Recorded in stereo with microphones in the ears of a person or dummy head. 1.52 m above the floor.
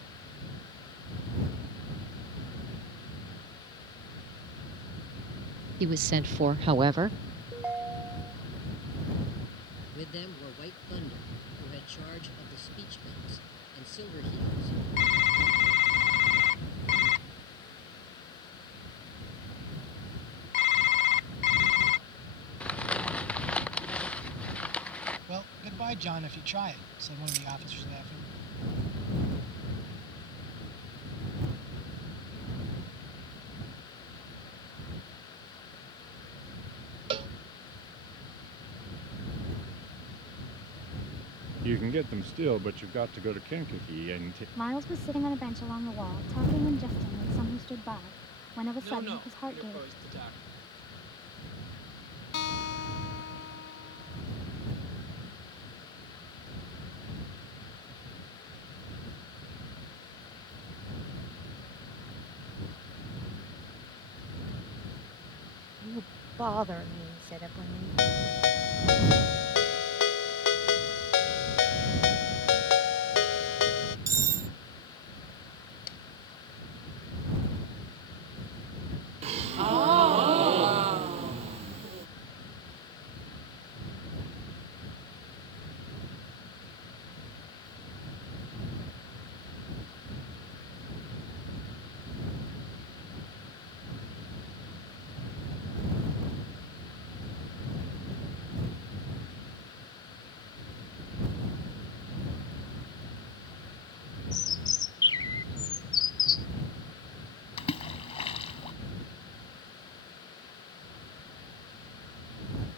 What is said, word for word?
He was sent for, however. With them were White Thunder, who had charge of the speech bells, and Silverheels. Well, goodbye, John, if you try it, said one of the officers laughing. You can get them still, but you've got to go to Kankakee and... Miles was sitting on a bench along the wall, talking and jesting with some who stood by, when of a sudden no, no. his heart gave it. You bother me, said Eponine.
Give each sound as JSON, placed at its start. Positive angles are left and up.
{"t": 5.8, "sound": "a woman speaking", "side_deg": -55}
{"t": 7.5, "sound": "a ringtone", "side_deg": -10}
{"t": 9.9, "sound": "a man speaking", "side_deg": 40}
{"t": 15.0, "sound": "typing on a keyboard", "side_deg": 35}
{"t": 22.6, "sound": "crumpling", "side_deg": 10}
{"t": 25.3, "sound": "a man speaking", "side_deg": -40}
{"t": 27.3, "sound": "a dropped coin", "side_deg": -40}
{"t": 37.1, "sound": "a cowbell", "side_deg": -30}
{"t": 41.6, "sound": "a man speaking", "side_deg": -30}
{"t": 44.5, "sound": "a woman speaking", "side_deg": 5}
{"t": 48.8, "sound": "a woman speaking", "side_deg": -70}
{"t": 52.3, "sound": "a guitar", "side_deg": 65}
{"t": 65.8, "sound": "a woman speaking", "side_deg": -10}
{"t": 68.0, "sound": "a ringtone", "side_deg": 70}
{"t": 74.1, "sound": "cutlery clinking", "side_deg": -20}
{"t": 75.9, "sound": "a clap", "side_deg": 55}
{"t": 79.2, "sound": "a gasp", "side_deg": -35}
{"t": 104.3, "sound": "a bird", "side_deg": 25}
{"t": 107.6, "sound": "a splash", "side_deg": 30}